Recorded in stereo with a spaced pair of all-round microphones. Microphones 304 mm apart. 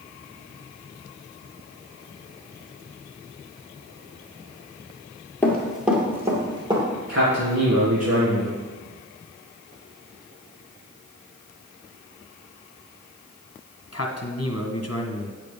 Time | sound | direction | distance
5.4 | running footsteps | 5° left (ahead or behind) | 2 m
7.1 | a man speaking | 55° right (ahead or behind) | 3 m
13.9 | a man speaking | 55° left (ahead or behind) | 1.5 m